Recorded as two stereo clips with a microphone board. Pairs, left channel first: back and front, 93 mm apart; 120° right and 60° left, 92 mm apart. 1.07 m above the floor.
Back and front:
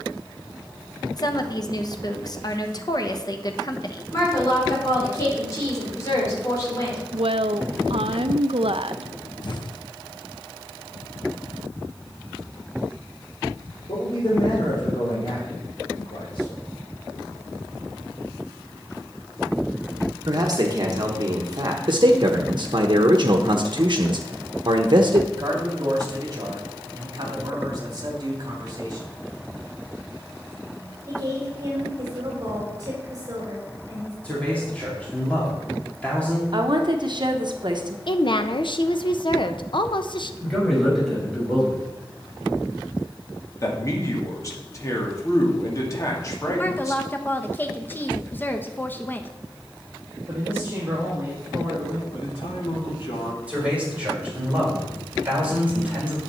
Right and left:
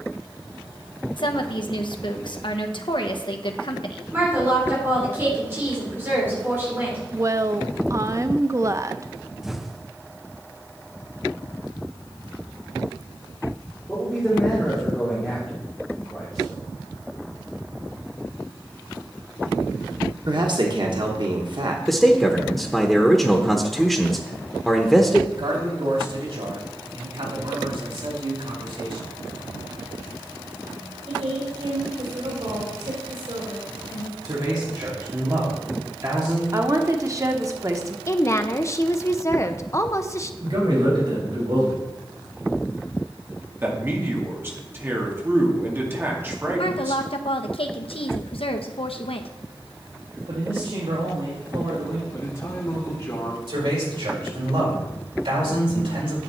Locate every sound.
1.2 s a woman speaking: 140° right, 1.0 m
4.1 s a woman speaking: 125° left, 4 m
7.1 s a woman speaking: 5° left, 0.6 m
9.4 s an explosion: 145° left, 0.5 m
13.9 s a man speaking: 155° left, 3 m
20.3 s a man speaking: 40° left, 1.4 m
21.9 s a man speaking: 30° right, 0.8 m
25.3 s a man speaking: 45° left, 3 m
31.1 s a woman speaking: 50° left, 3 m
34.2 s a man speaking: 105° left, 2 m
36.5 s a woman speaking: 15° left, 1.0 m
38.1 s a woman speaking: 170° right, 0.7 m
40.4 s a man speaking: 90° left, 5.5 m
43.6 s a man speaking: 125° left, 2 m
46.6 s a woman speaking: 110° right, 0.6 m
50.3 s a man speaking: 65° left, 2 m
52.1 s a man speaking: straight behind, 3 m
53.5 s a man speaking: 75° left, 4 m